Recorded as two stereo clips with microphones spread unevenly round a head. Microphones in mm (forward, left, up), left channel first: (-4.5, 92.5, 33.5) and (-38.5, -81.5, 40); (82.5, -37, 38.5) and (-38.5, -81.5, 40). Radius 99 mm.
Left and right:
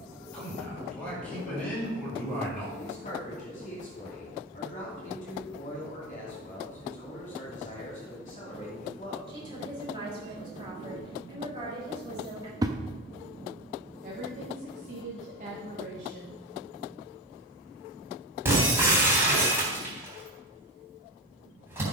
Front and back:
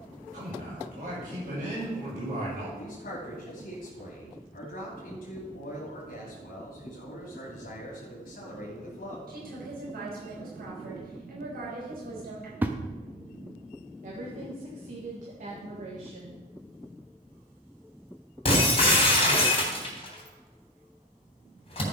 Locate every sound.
0.3 s a man speaking: 160° left, 6 m
2.8 s a man speaking: 20° left, 2.5 m
9.3 s a woman speaking: 170° right, 6 m
12.6 s a thud: 110° right, 0.6 m
14.0 s a woman speaking: 145° right, 1.8 m
18.4 s breaking glass: 25° right, 3.5 m